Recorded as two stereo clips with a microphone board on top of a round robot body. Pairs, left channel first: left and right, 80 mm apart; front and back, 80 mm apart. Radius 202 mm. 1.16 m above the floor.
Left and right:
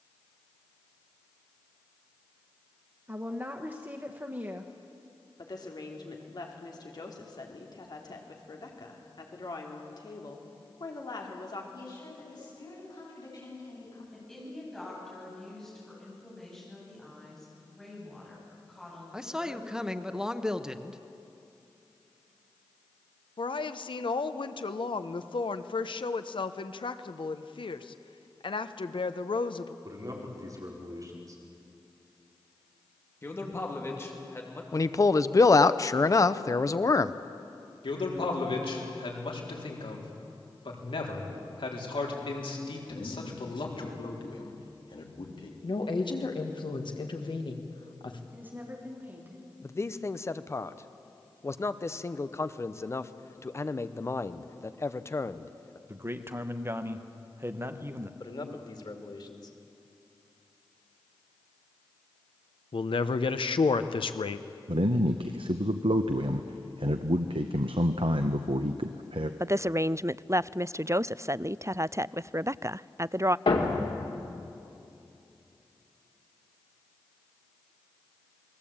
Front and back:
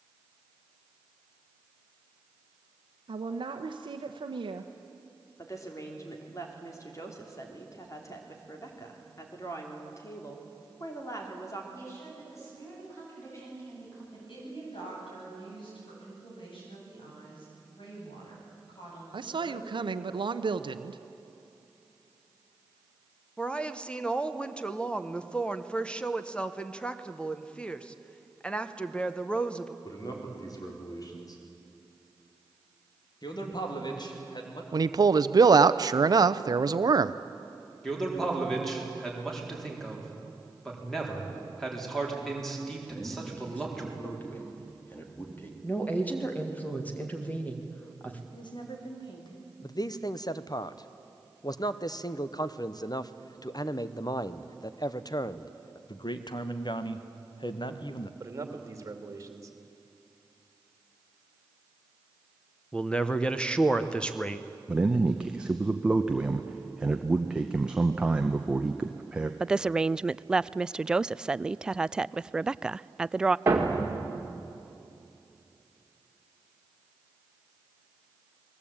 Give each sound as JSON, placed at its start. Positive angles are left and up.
{"t": 3.1, "sound": "a woman speaking", "azimuth_deg": -160, "distance_m": 0.9}
{"t": 5.4, "sound": "a woman speaking", "azimuth_deg": 50, "distance_m": 3.0}
{"t": 11.7, "sound": "a woman speaking", "azimuth_deg": 55, "distance_m": 9.5}
{"t": 14.1, "sound": "a woman speaking", "azimuth_deg": 5, "distance_m": 10.0}
{"t": 19.1, "sound": "a man speaking", "azimuth_deg": -170, "distance_m": 1.0}
{"t": 23.4, "sound": "a woman speaking", "azimuth_deg": 75, "distance_m": 1.1}
{"t": 29.9, "sound": "a man speaking", "azimuth_deg": -40, "distance_m": 4.5}
{"t": 33.2, "sound": "a man speaking", "azimuth_deg": 30, "distance_m": 3.0}
{"t": 34.7, "sound": "a man speaking", "azimuth_deg": 140, "distance_m": 0.7}
{"t": 37.8, "sound": "a man speaking", "azimuth_deg": 85, "distance_m": 4.5}
{"t": 42.9, "sound": "a man speaking", "azimuth_deg": 65, "distance_m": 3.0}
{"t": 45.6, "sound": "a woman speaking", "azimuth_deg": 70, "distance_m": 2.0}
{"t": 48.3, "sound": "a woman speaking", "azimuth_deg": -20, "distance_m": 3.5}
{"t": 49.6, "sound": "a man speaking", "azimuth_deg": 35, "distance_m": 1.0}
{"t": 55.9, "sound": "a man speaking", "azimuth_deg": -30, "distance_m": 1.2}
{"t": 58.2, "sound": "a man speaking", "azimuth_deg": 125, "distance_m": 2.5}
{"t": 62.7, "sound": "a man speaking", "azimuth_deg": 80, "distance_m": 0.8}
{"t": 64.7, "sound": "a man speaking", "azimuth_deg": -100, "distance_m": 0.7}
{"t": 69.4, "sound": "a woman speaking", "azimuth_deg": -105, "distance_m": 0.6}
{"t": 73.5, "sound": "a thud", "azimuth_deg": 115, "distance_m": 1.7}